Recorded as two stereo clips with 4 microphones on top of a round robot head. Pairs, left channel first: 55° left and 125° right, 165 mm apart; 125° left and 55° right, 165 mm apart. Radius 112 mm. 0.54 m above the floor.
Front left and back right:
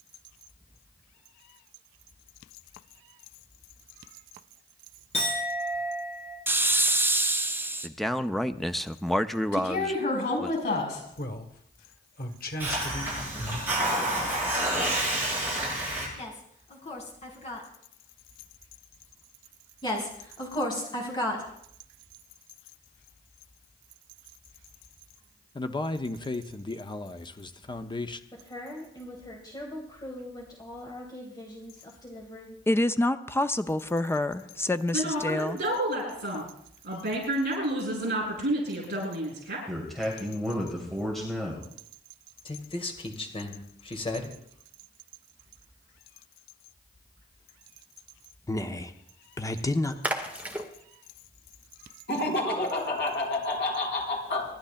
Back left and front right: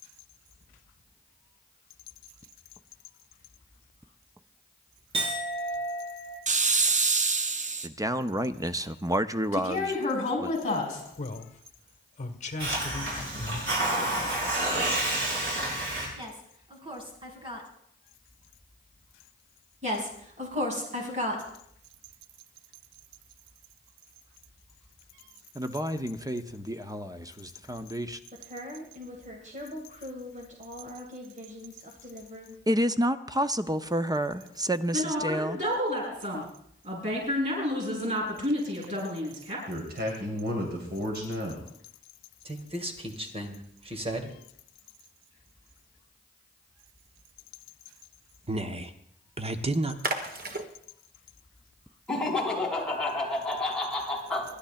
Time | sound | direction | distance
5.1 | a clink | straight ahead | 6 m
6.5 | a hiss | 50° right | 0.9 m
7.8 | a man speaking | 30° right | 0.7 m
9.5 | a woman speaking | 75° left | 5.5 m
11.2 | a man speaking | 80° left | 2.0 m
12.6 | a hiss | 45° right | 9 m
16.2 | a woman speaking | 5° left | 4.5 m
19.8 | a woman speaking | 10° right | 5 m
25.6 | a man speaking | 5° left | 1.0 m
28.3 | a woman speaking | 10° right | 2.5 m
32.7 | a woman speaking | 10° right | 0.7 m
34.9 | a woman speaking | 100° right | 8.5 m
39.7 | a man speaking | 35° right | 3 m
42.5 | a man speaking | straight ahead | 2.5 m
48.5 | a woman speaking | 10° right | 1.0 m
50.0 | a splash | 45° right | 1.8 m
52.1 | laughter | 40° left | 4.5 m